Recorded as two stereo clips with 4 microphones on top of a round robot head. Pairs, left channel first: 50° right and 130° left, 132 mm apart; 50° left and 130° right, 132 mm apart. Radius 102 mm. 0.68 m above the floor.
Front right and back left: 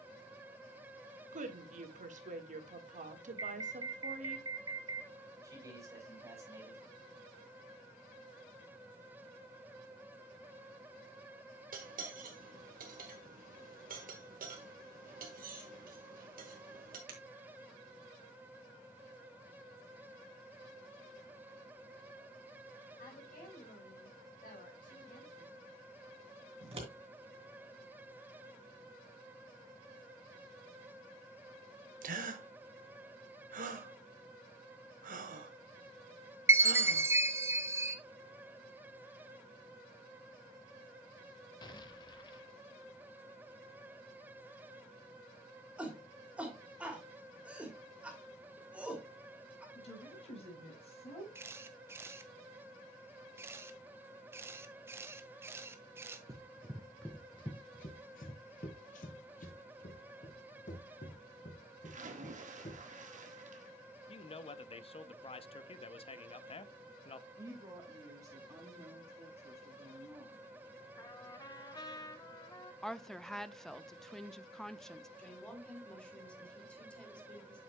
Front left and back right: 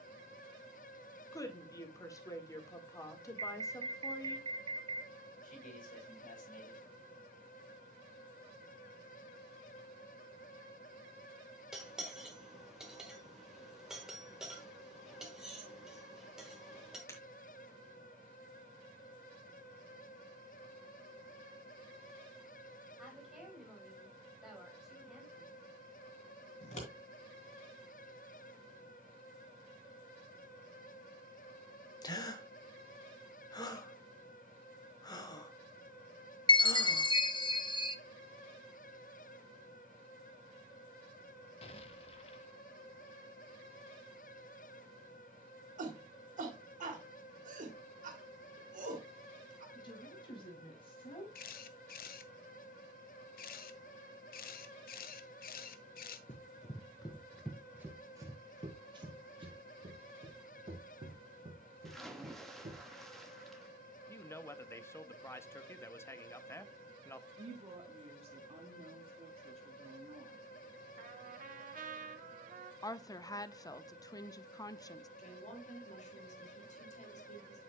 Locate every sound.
1.3 s a woman speaking: 115° left, 1.6 m
3.4 s an alarm: 170° right, 0.9 m
5.4 s a man speaking: 65° left, 5 m
11.7 s cutlery clinking: 145° left, 1.6 m
17.1 s breaking glass: 120° left, 2 m
23.0 s a woman speaking: 45° right, 4.5 m
26.6 s scissors: 85° left, 3 m
32.0 s a gasp: 110° left, 1.2 m
36.5 s a chime: 70° left, 0.9 m
41.6 s an explosion: 5° left, 0.5 m
45.8 s a shout: 150° right, 2.5 m
49.8 s a woman speaking: 5° right, 5.5 m
51.4 s a camera shutter: 60° left, 0.6 m
56.3 s running footsteps: 70° left, 0.8 m; by 62.8 s 80° right, 3.5 m
61.9 s a splash: 135° left, 1.6 m
64.1 s a man speaking: 20° right, 0.7 m
67.4 s a woman speaking: 170° right, 1.6 m
71.0 s a trumpet: 110° right, 0.9 m
72.8 s a woman speaking: 35° left, 0.6 m
75.2 s a woman speaking: 30° left, 2.5 m